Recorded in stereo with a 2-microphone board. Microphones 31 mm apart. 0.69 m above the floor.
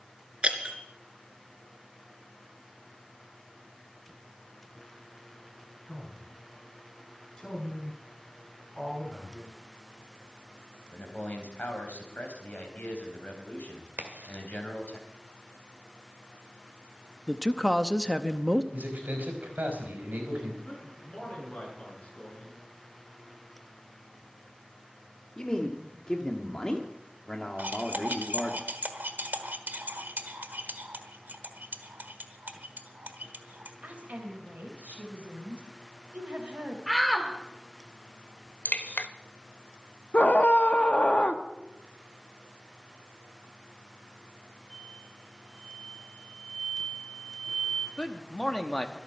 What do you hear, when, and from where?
0.4 s breaking glass: 30° right (ahead or behind), 2 m
5.9 s a man speaking: 30° left (ahead or behind), 7 m
10.9 s a man speaking: 60° left (ahead or behind), 4 m
14.0 s a crack: 75° right (ahead or behind), 2 m
17.3 s a man speaking: 5° left (ahead or behind), 0.7 m
18.7 s a man speaking: 75° right (ahead or behind), 5 m
20.6 s a man speaking: 40° left (ahead or behind), 7.5 m
25.4 s a man speaking: 25° left (ahead or behind), 1.2 m
27.6 s cutlery clinking: 80° right, 1.4 m
33.8 s a woman speaking: 50° right (ahead or behind), 3.5 m
36.9 s a shout: 10° left (ahead or behind), 2 m
38.6 s dripping: 60° left (ahead or behind), 0.8 m
40.1 s a scream: 45° left (ahead or behind), 1.0 m
44.7 s an explosion: 5° left (ahead or behind), 4.5 m
48.0 s a man speaking: 30° left (ahead or behind), 1.1 m